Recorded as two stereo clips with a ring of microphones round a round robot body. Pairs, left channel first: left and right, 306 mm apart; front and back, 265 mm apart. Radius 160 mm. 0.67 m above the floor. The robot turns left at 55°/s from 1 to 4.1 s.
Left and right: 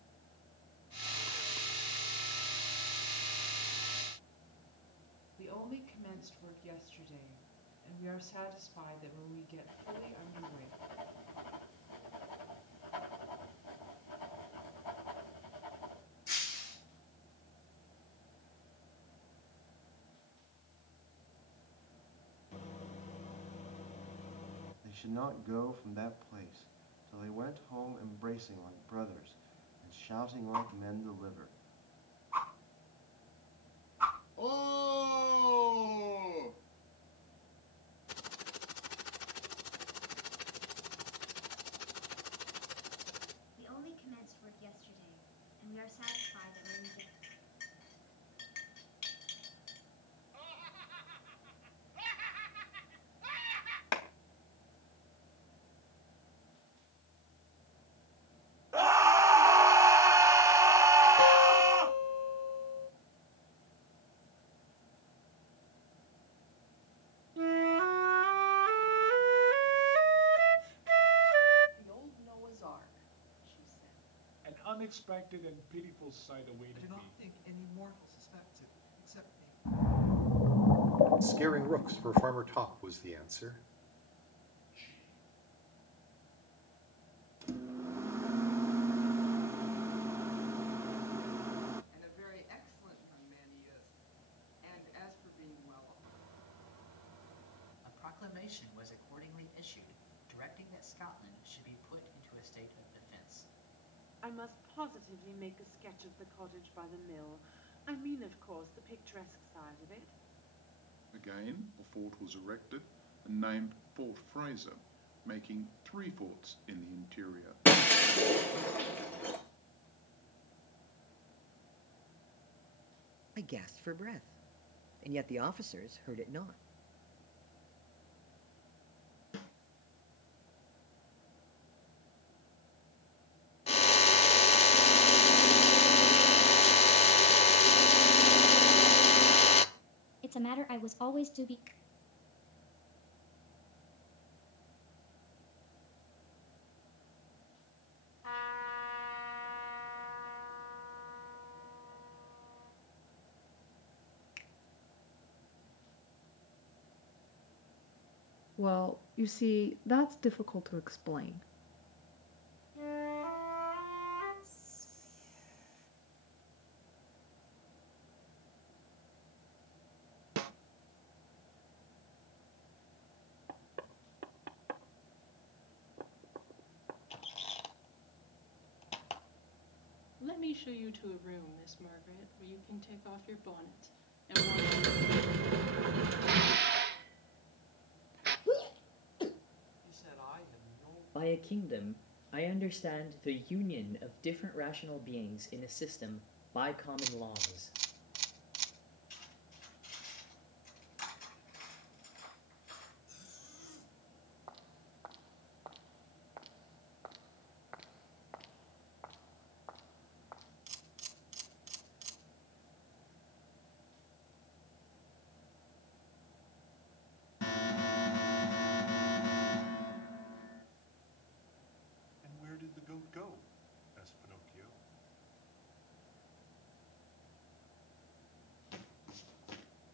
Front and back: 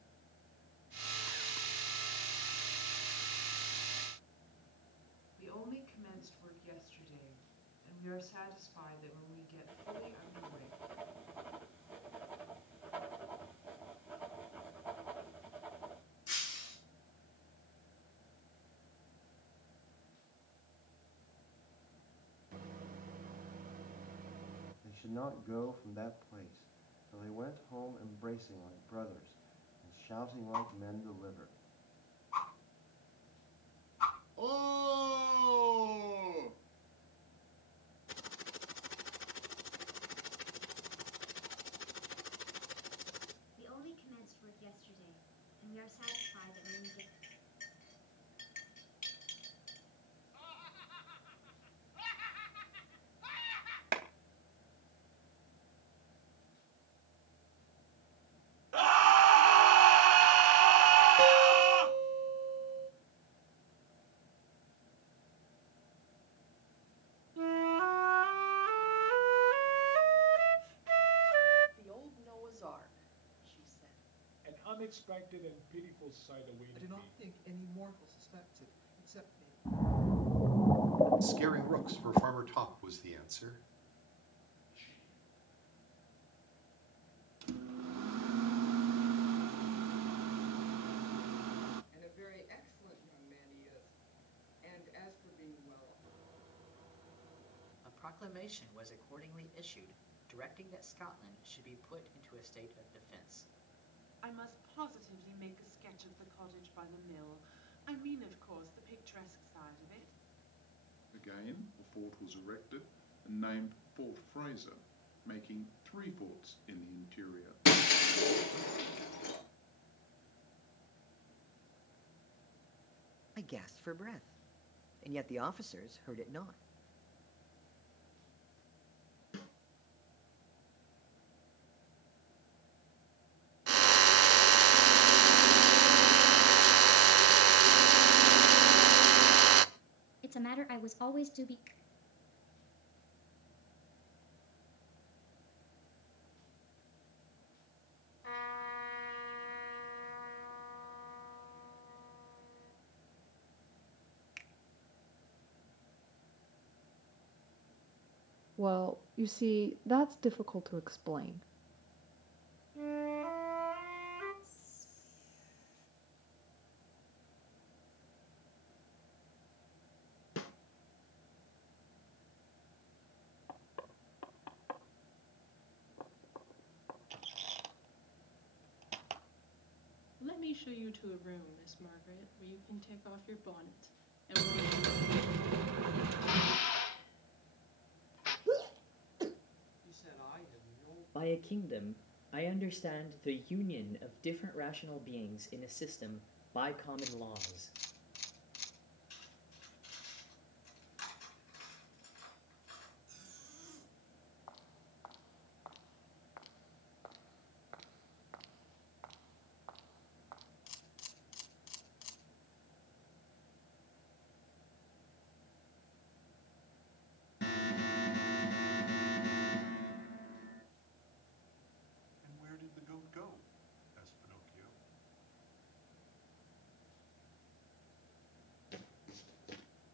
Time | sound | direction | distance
5.4 | a woman speaking | 20° left | 5.5 m
9.7 | writing | 95° left | 7 m
16.3 | breaking glass | 30° left | 8 m
22.5 | a microwave | 145° left | 0.8 m
24.8 | a man speaking | 75° right | 2.0 m
30.5 | a whoosh | 5° right | 3.5 m
34.4 | a shout | 140° left | 1.7 m
38.1 | typing on a keyboard | 45° left | 1.2 m
43.6 | a woman speaking | 35° left | 8 m
46.0 | a clink | 60° left | 5 m
50.3 | laughter | 25° right | 2.5 m
53.9 | a clap | 125° left | 3 m
58.7 | a scream | 170° right | 0.9 m
61.2 | a guitar | 130° left | 3.5 m
67.4 | a flute | 145° right | 0.6 m
71.8 | a woman speaking | 90° left | 3 m
74.4 | a man speaking | 125° right | 1.8 m
76.7 | a woman speaking | 110° left | 7.5 m
79.7 | a splash | 75° left | 0.8 m
81.2 | a man speaking | 170° right | 3 m
84.7 | whispering | 30° left | 9.5 m
87.4 | a microwave | 170° right | 0.7 m
91.9 | a woman speaking | 45° left | 7.5 m
96.0 | a microwave | 115° right | 1.7 m
97.8 | a man speaking | 90° left | 6.5 m
104.2 | a woman speaking | 175° right | 2.5 m
111.1 | a man speaking | 45° right | 1.8 m
117.7 | breaking glass | 5° left | 4 m
123.4 | a man speaking | 90° right | 0.8 m
129.3 | a snare drum | 40° left | 3.5 m
133.7 | a drill | 160° left | 0.8 m
140.2 | a woman speaking | 30° left | 1.4 m
141.7 | a finger snap | 50° left | 4 m
148.2 | a trumpet | 45° left | 7.5 m
154.4 | a finger snap | 90° left | 1.7 m
158.6 | a woman speaking | 115° left | 0.8 m
162.8 | a flute | 95° left | 8 m
164.4 | whispering | 5° left | 1.8 m
170.4 | a snare drum | 50° right | 0.7 m
173.5 | knocking | 30° right | 1.3 m
177.1 | a squeak | 145° left | 0.7 m
180.2 | a woman speaking | 35° left | 2.5 m
184.3 | a bell | 140° right | 1.2 m
186.2 | dishes clattering | 30° right | 0.9 m
188.5 | a shout | 130° left | 1.0 m
189.8 | a man speaking | 45° left | 5 m
191.2 | a man speaking | 40° left | 1.3 m
197.0 | a camera shutter | 60° right | 1.2 m
199.1 | cutlery clinking | 25° left | 9 m
203.1 | a zipper | 140° left | 6 m
204.5 | footsteps | 15° right | 1.9 m
210.7 | a camera shutter | 20° right | 2.5 m
217.4 | an alarm | 50° left | 8 m
222.2 | a man speaking | straight behind | 3.5 m
228.7 | footsteps | 50° left | 8 m